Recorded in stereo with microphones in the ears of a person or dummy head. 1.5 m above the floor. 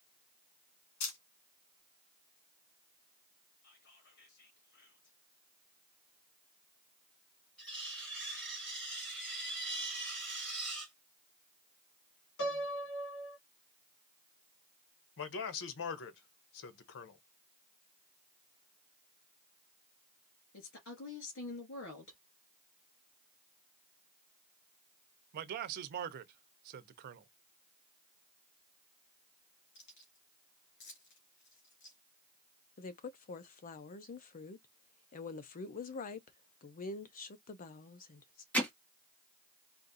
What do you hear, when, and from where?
1.0 s a camera shutter: 65° left (ahead or behind), 2 m
3.6 s whispering: 60° left (ahead or behind), 1.9 m
7.6 s cutlery clinking: 5° left (ahead or behind), 1.9 m
12.4 s a piano: 65° left (ahead or behind), 2 m
15.2 s a man speaking: 65° left (ahead or behind), 1.0 m
20.5 s a woman speaking: 65° left (ahead or behind), 2.5 m
25.3 s a man speaking: 55° right (ahead or behind), 0.8 m
29.8 s keys jangling: 65° left (ahead or behind), 2.5 m
32.8 s a woman speaking: 45° left (ahead or behind), 0.7 m
38.5 s hammering: 5° left (ahead or behind), 1.3 m